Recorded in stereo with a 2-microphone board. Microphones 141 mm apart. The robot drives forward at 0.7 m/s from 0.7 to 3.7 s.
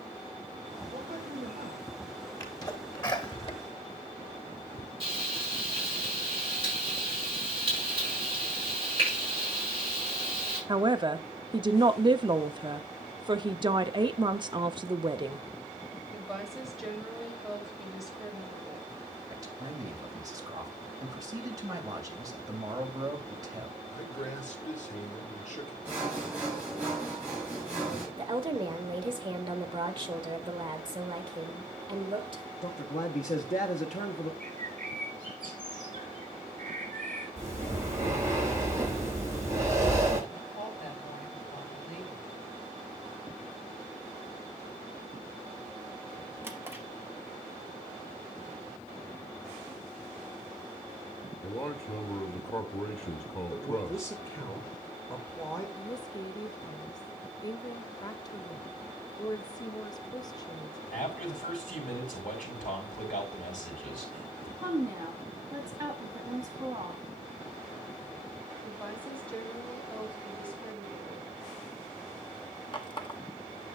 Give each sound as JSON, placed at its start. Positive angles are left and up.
{"t": 0.9, "sound": "a man speaking", "side_deg": -65, "distance_m": 2.0}
{"t": 2.4, "sound": "a sneeze", "side_deg": 25, "distance_m": 2.0}
{"t": 5.0, "sound": "frying", "side_deg": -45, "distance_m": 6.0}
{"t": 10.7, "sound": "a man speaking", "side_deg": -35, "distance_m": 0.6}
{"t": 16.1, "sound": "a woman speaking", "side_deg": 0, "distance_m": 3.0}
{"t": 19.3, "sound": "a man speaking", "side_deg": -25, "distance_m": 2.0}
{"t": 23.9, "sound": "a man speaking", "side_deg": 55, "distance_m": 1.5}
{"t": 25.9, "sound": "sawing", "side_deg": -15, "distance_m": 6.0}
{"t": 28.2, "sound": "a woman speaking", "side_deg": -35, "distance_m": 1.4}
{"t": 32.6, "sound": "a man speaking", "side_deg": 60, "distance_m": 1.0}
{"t": 34.4, "sound": "a bird", "side_deg": -70, "distance_m": 1.9}
{"t": 37.4, "sound": "breathing", "side_deg": -25, "distance_m": 3.5}
{"t": 40.3, "sound": "a woman speaking", "side_deg": 60, "distance_m": 3.0}
{"t": 46.4, "sound": "a drawer", "side_deg": -15, "distance_m": 0.9}
{"t": 51.4, "sound": "a man speaking", "side_deg": 45, "distance_m": 1.0}
{"t": 53.5, "sound": "a man speaking", "side_deg": 20, "distance_m": 2.0}
{"t": 55.8, "sound": "a woman speaking", "side_deg": 25, "distance_m": 0.6}
{"t": 60.9, "sound": "a man speaking", "side_deg": 70, "distance_m": 3.5}
{"t": 64.6, "sound": "a woman speaking", "side_deg": -25, "distance_m": 3.0}
{"t": 68.6, "sound": "a woman speaking", "side_deg": 10, "distance_m": 4.0}
{"t": 72.7, "sound": "a running tap", "side_deg": 35, "distance_m": 0.9}